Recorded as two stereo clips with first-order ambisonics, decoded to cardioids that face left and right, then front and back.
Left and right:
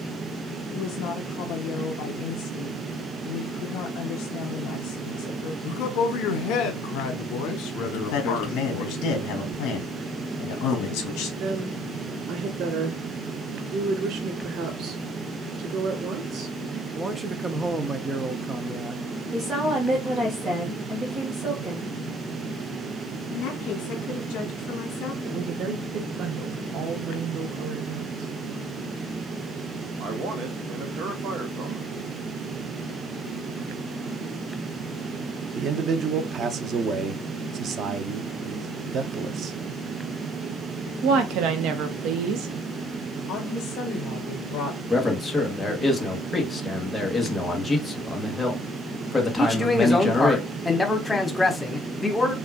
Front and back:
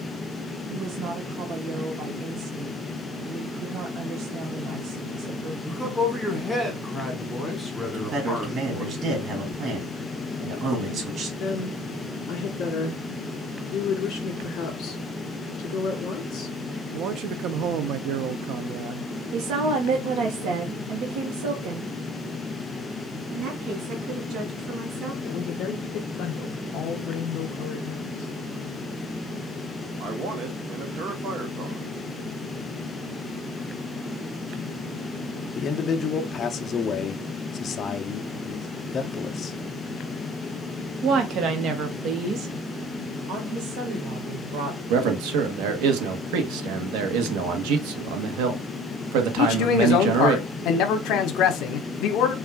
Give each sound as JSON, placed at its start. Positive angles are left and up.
{"t": 0.7, "sound": "a woman speaking", "azimuth_deg": 130, "distance_m": 0.7}
{"t": 5.6, "sound": "a man speaking", "azimuth_deg": 80, "distance_m": 0.9}
{"t": 7.8, "sound": "a man speaking", "azimuth_deg": 125, "distance_m": 2.5}
{"t": 11.4, "sound": "a woman speaking", "azimuth_deg": -40, "distance_m": 2.5}
{"t": 16.9, "sound": "a man speaking", "azimuth_deg": -160, "distance_m": 0.5}
{"t": 19.3, "sound": "a woman speaking", "azimuth_deg": -160, "distance_m": 1.0}
{"t": 23.3, "sound": "a woman speaking", "azimuth_deg": 120, "distance_m": 2.5}
{"t": 25.2, "sound": "a woman speaking", "azimuth_deg": -45, "distance_m": 0.7}
{"t": 30.0, "sound": "a man speaking", "azimuth_deg": -130, "distance_m": 1.0}
{"t": 35.5, "sound": "a man speaking", "azimuth_deg": -55, "distance_m": 0.5}
{"t": 41.0, "sound": "a woman speaking", "azimuth_deg": -125, "distance_m": 0.9}
{"t": 43.3, "sound": "a woman speaking", "azimuth_deg": 145, "distance_m": 2.5}
{"t": 44.9, "sound": "a man speaking", "azimuth_deg": 175, "distance_m": 1.1}
{"t": 49.4, "sound": "a man speaking", "azimuth_deg": 10, "distance_m": 0.8}